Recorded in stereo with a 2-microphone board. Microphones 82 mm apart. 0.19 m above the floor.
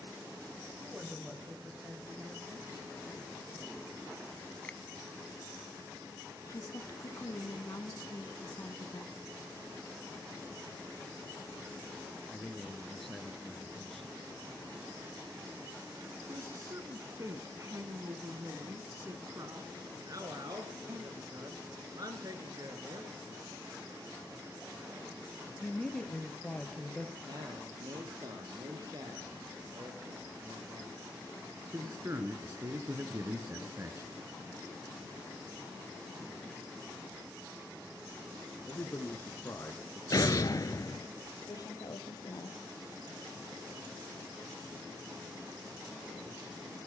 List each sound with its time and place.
0.8 s a woman speaking: 20° right (ahead or behind), 8.5 m
4.6 s a finger snap: 20° left (ahead or behind), 1.3 m
6.5 s a woman speaking: 45° left (ahead or behind), 1.5 m
12.3 s a man speaking: 5° left (ahead or behind), 3 m
16.3 s a woman speaking: 40° right (ahead or behind), 1.9 m
20.1 s a man speaking: 45° right (ahead or behind), 3 m
25.6 s a woman speaking: 5° left (ahead or behind), 3.5 m
27.2 s a man speaking: 50° right (ahead or behind), 3.5 m
31.7 s a man speaking: 35° right (ahead or behind), 2.5 m
38.7 s a man speaking: 25° left (ahead or behind), 2.5 m
40.1 s an explosion: 50° left (ahead or behind), 0.7 m
41.5 s a woman speaking: 50° left (ahead or behind), 3.5 m